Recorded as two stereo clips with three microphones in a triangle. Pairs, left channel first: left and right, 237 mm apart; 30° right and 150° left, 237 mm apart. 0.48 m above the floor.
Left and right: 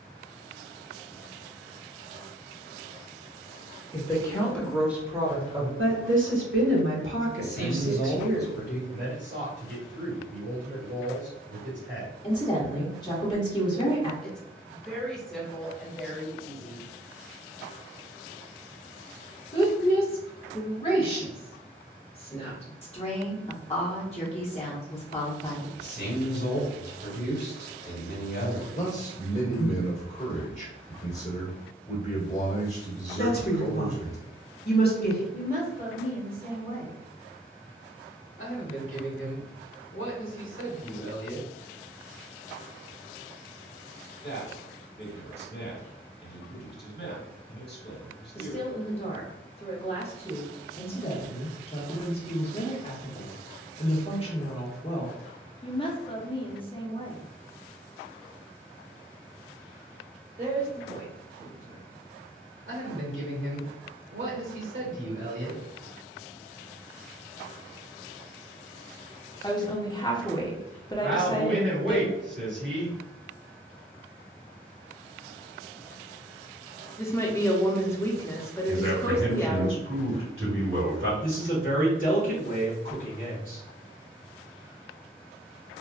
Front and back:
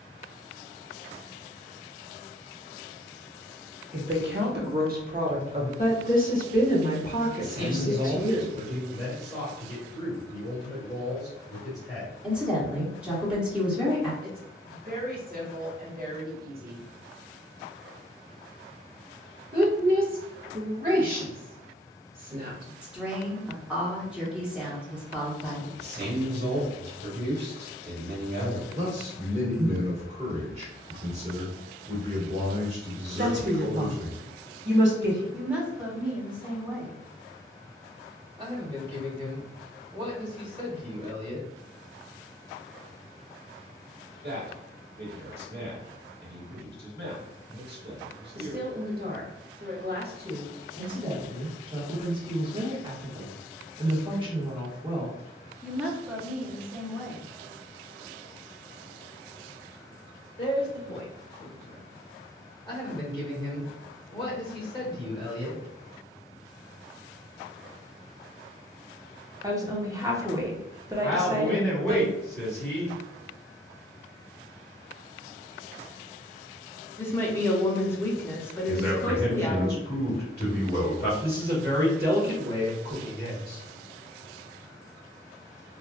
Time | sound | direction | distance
3.9 | a woman speaking | 150° left | 1.0 m
5.8 | a woman speaking | 80° right | 1.2 m
7.4 | a man speaking | 75° left | 1.6 m
8.9 | a man speaking | 100° right | 1.9 m
12.2 | a woman speaking | 70° left | 1.2 m
14.2 | a woman speaking | 175° left | 1.0 m
19.5 | a woman speaking | 140° left | 1.0 m
22.8 | a woman speaking | 70° left | 0.9 m
25.8 | a man speaking | 120° left | 1.5 m
28.7 | a man speaking | 120° left | 1.6 m
33.2 | a woman speaking | 125° left | 1.2 m
35.3 | a woman speaking | 125° right | 1.6 m
38.4 | a man speaking | 90° left | 1.4 m
44.2 | a man speaking | 120° left | 1.5 m
48.4 | a woman speaking | 140° left | 1.1 m
50.8 | a woman speaking | 115° left | 1.0 m
55.6 | a woman speaking | 70° left | 0.7 m
60.4 | a woman speaking | 55° right | 1.8 m
62.7 | a man speaking | 100° right | 1.8 m
69.4 | a woman speaking | 110° left | 0.7 m
71.0 | a man speaking | 110° right | 1.9 m
77.0 | a woman speaking | 30° left | 0.7 m
78.7 | a man speaking | 75° right | 2.0 m
81.2 | a man speaking | 125° left | 0.9 m